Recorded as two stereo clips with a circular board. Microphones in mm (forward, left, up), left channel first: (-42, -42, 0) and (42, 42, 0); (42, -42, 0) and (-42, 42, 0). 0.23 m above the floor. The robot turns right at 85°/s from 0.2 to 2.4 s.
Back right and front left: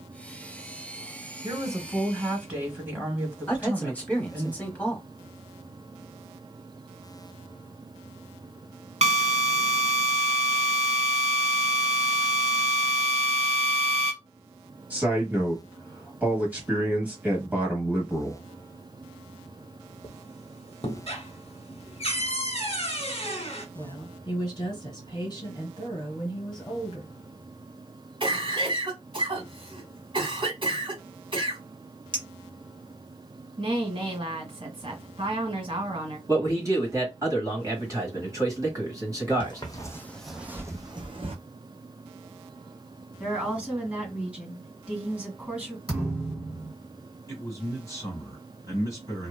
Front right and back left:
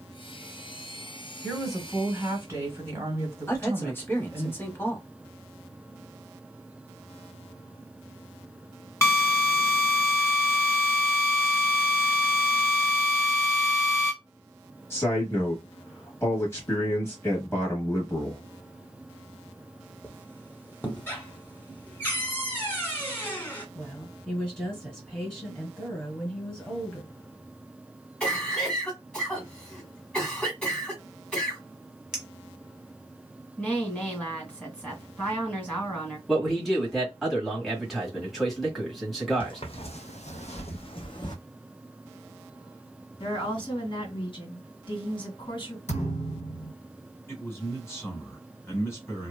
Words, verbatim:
Here was a full half day for the Army of the Potomac. I've had some experience in Saint Paul. Side note, all experience at bottom liberal. Well, he was just as patient and thorough when he was older. Nay, nay, lad, said Seth. Thy honor's our honor. What would he do with that other long advertisement of choice liquors and cigars? There are also in that region diggings of coarser... It was midsummer, and Miss Barron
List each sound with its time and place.
1.4 s a woman speaking: 25° left, 1.2 m; by 4.5 s 105° left, 1.2 m
3.5 s a man speaking: 80° right, 1.0 m
9.0 s a drill: 25° left, 1.3 m
14.9 s a man speaking: 10° right, 1.0 m
20.0 s a squeak: 115° right, 0.9 m
23.8 s a woman speaking: 125° right, 1.8 m
28.2 s a cough: 35° left, 1.5 m
32.1 s a clink: 50° left, 0.8 m
33.6 s a woman speaking: 30° left, 1.7 m
36.3 s a man speaking: 45° left, 1.4 m
39.4 s footsteps: 90° right, 0.8 m; by 41.4 s 5° left, 0.8 m
43.2 s a woman speaking: 30° right, 2 m
45.9 s a thud: 35° right, 1.4 m
47.3 s a man speaking: 95° right, 1.6 m